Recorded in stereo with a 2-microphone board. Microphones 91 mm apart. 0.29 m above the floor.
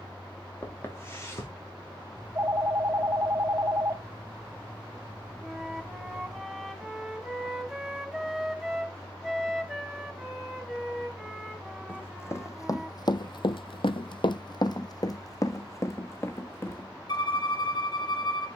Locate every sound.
0.6 s footsteps: 30° left (ahead or behind), 3.5 m
2.2 s a phone ringing: 30° right (ahead or behind), 1.2 m
5.4 s a flute: 5° right (ahead or behind), 1.3 m
11.9 s running footsteps: 20° left (ahead or behind), 1.0 m; by 16.9 s 30° left (ahead or behind), 1.8 m
17.1 s a violin: 50° left (ahead or behind), 2.5 m